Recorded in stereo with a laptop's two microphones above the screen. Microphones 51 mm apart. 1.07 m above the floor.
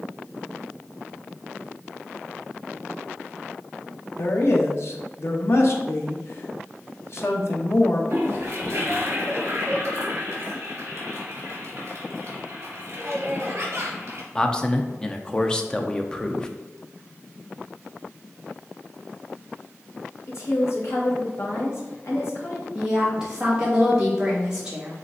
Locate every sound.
4.2 s a man speaking: 55° left (ahead or behind), 0.9 m
8.1 s a toilet flushing: 60° right (ahead or behind), 1.4 m
14.3 s a man speaking: 15° left (ahead or behind), 0.5 m
20.3 s a woman speaking: 60° left (ahead or behind), 1.3 m
22.8 s a woman speaking: 15° right (ahead or behind), 1.6 m